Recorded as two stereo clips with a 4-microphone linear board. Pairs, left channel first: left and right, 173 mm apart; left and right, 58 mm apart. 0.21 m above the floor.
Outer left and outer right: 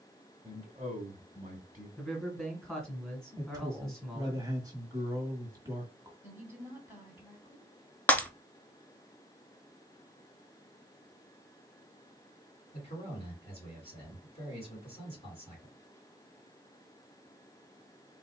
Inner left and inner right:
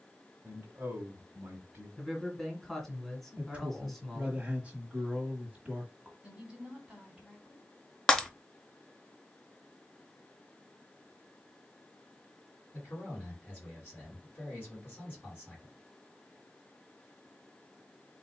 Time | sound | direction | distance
0.4 | a man speaking | 25° right (ahead or behind) | 1.1 m
2.0 | a man speaking | 5° left (ahead or behind) | 1.4 m
3.4 | a man speaking | 20° right (ahead or behind) | 1.4 m
6.2 | a woman speaking | 15° right (ahead or behind) | 1.7 m
8.1 | breaking glass | 10° left (ahead or behind) | 0.6 m
12.7 | a man speaking | 30° left (ahead or behind) | 3 m